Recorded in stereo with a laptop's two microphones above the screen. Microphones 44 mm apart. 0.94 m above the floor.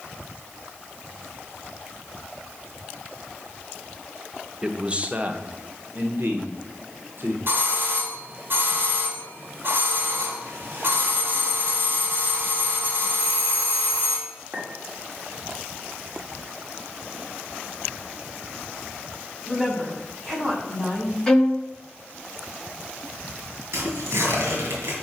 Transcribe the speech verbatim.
It was sad, indeed, to remember, cannot nine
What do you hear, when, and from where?
4.6 s a man speaking: 15° right (ahead or behind), 0.8 m; by 7.4 s 60° right (ahead or behind), 1.6 m
7.5 s a doorbell: 55° right (ahead or behind), 1.5 m
13.2 s a doorbell: 30° left (ahead or behind), 1.0 m
14.5 s a clink: 45° right (ahead or behind), 1.7 m
19.5 s a woman speaking: centre (ahead or behind), 4.5 m
21.3 s a violin: 15° left (ahead or behind), 1.2 m
23.7 s tearing paper: 65° right (ahead or behind), 3.5 m